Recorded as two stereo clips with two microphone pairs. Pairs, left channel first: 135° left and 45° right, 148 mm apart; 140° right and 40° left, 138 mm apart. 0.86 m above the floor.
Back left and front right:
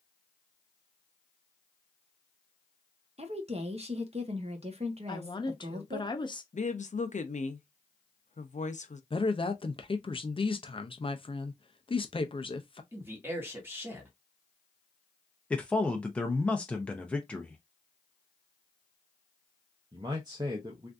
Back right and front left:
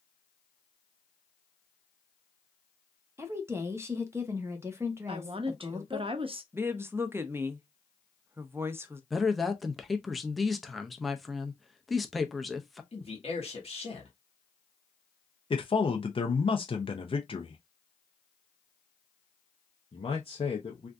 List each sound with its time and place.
3.2 s a woman speaking: 20° right, 0.8 m
5.1 s a woman speaking: 80° left, 0.6 m
6.5 s a woman speaking: 110° left, 0.6 m
9.1 s a woman speaking: 130° left, 0.5 m
12.9 s a man speaking: 115° right, 1.5 m
15.5 s a man speaking: 145° right, 0.5 m
19.9 s a man speaking: 100° right, 0.7 m